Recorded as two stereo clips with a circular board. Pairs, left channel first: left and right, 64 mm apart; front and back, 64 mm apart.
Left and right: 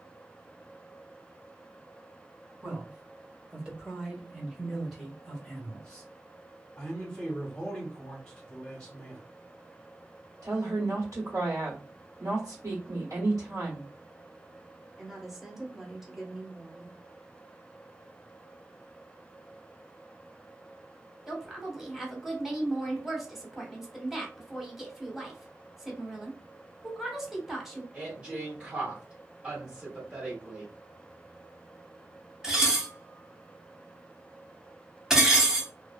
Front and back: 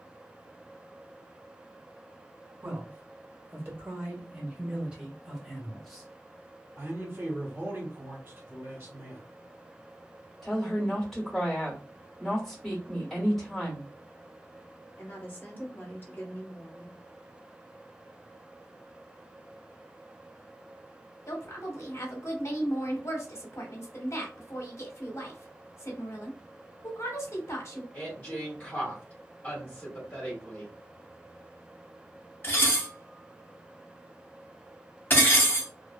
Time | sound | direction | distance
2.6 | a man speaking | 145° right | 2.0 m
6.8 | a man speaking | 165° left | 1.6 m
10.4 | a woman speaking | 85° right | 1.1 m
15.0 | a woman speaking | 10° right | 0.9 m
21.3 | a woman speaking | 5° right | 0.9 m
27.9 | a woman speaking | 35° right | 1.3 m
32.4 | dishes clattering | 15° right | 0.7 m